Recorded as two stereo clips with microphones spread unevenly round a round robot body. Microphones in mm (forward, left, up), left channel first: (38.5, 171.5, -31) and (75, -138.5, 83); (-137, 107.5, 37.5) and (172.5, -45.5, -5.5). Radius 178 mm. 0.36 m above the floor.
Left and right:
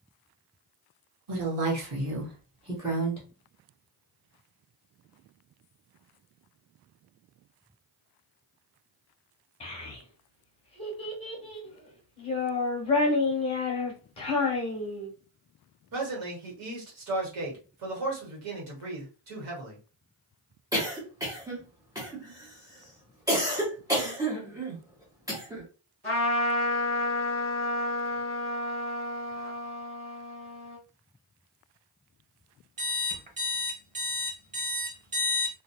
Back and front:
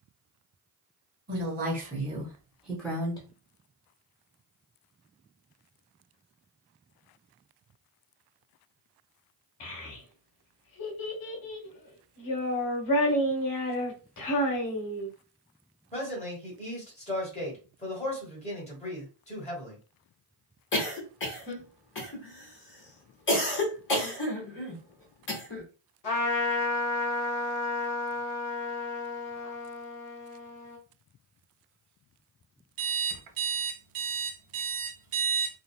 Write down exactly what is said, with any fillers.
What a life for you, he groaned. You're running out of time. Presently, he eased Star's gait, for the horse was beginning to breathe too heavily.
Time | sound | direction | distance
1.3 | a woman speaking | 65° right | 1.3 m
9.6 | a child speaking | 140° left | 1.0 m
15.9 | a man speaking | 135° right | 1.2 m
20.7 | a cough | 165° left | 1.1 m
26.0 | a trumpet | 125° left | 1.3 m
32.8 | an alarm clock | 10° right | 0.9 m